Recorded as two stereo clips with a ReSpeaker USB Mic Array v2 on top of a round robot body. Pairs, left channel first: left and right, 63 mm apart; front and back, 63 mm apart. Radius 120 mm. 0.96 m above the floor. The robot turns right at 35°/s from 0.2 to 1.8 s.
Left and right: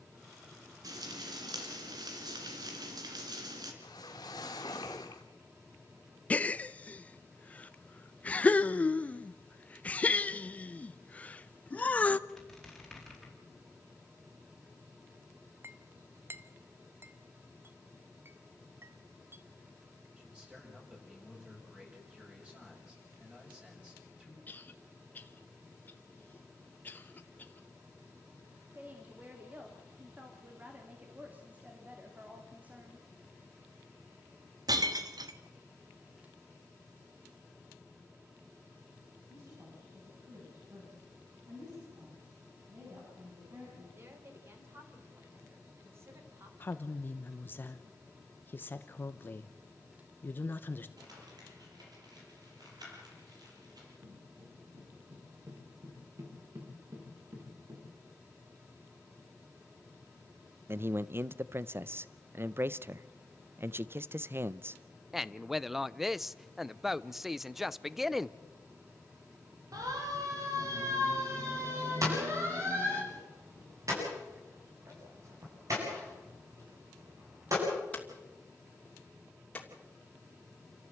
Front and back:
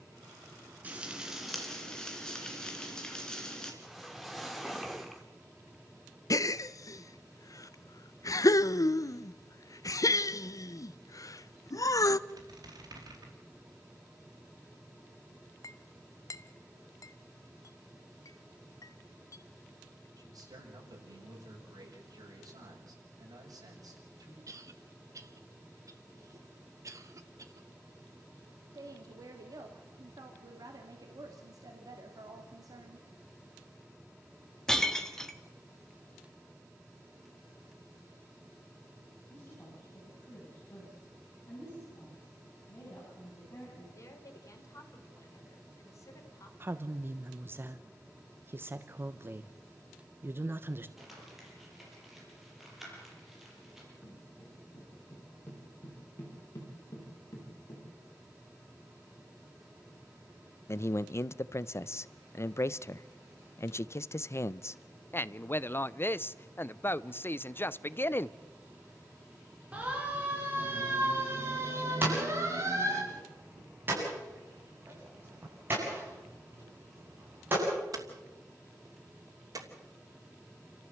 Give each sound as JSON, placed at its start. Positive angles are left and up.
{"t": 0.8, "sound": "frying", "azimuth_deg": -115, "distance_m": 2.5}
{"t": 3.8, "sound": "a whoosh", "azimuth_deg": 90, "distance_m": 0.6}
{"t": 6.3, "sound": "a gasp", "azimuth_deg": 25, "distance_m": 0.7}
{"t": 12.3, "sound": "a squeak", "azimuth_deg": 180, "distance_m": 4.5}
{"t": 15.6, "sound": "a clink", "azimuth_deg": -35, "distance_m": 0.6}
{"t": 20.2, "sound": "a man speaking", "azimuth_deg": -160, "distance_m": 7.0}
{"t": 24.5, "sound": "a cough", "azimuth_deg": 150, "distance_m": 1.7}
{"t": 28.7, "sound": "a woman speaking", "azimuth_deg": -155, "distance_m": 2.0}
{"t": 34.7, "sound": "breaking glass", "azimuth_deg": -85, "distance_m": 1.3}
{"t": 39.3, "sound": "a woman speaking", "azimuth_deg": -55, "distance_m": 7.5}
{"t": 43.9, "sound": "a woman speaking", "azimuth_deg": -40, "distance_m": 3.5}
{"t": 46.6, "sound": "a woman speaking", "azimuth_deg": 135, "distance_m": 1.1}
{"t": 51.0, "sound": "crumpling", "azimuth_deg": -95, "distance_m": 6.5}
{"t": 54.0, "sound": "footsteps", "azimuth_deg": -65, "distance_m": 6.5}
{"t": 60.7, "sound": "a man speaking", "azimuth_deg": -40, "distance_m": 0.6}
{"t": 65.1, "sound": "a man speaking", "azimuth_deg": -5, "distance_m": 0.7}
{"t": 69.7, "sound": "a siren", "azimuth_deg": -110, "distance_m": 4.5}
{"t": 72.0, "sound": "hammering", "azimuth_deg": -125, "distance_m": 9.0}
{"t": 77.9, "sound": "hammering", "azimuth_deg": 160, "distance_m": 3.0}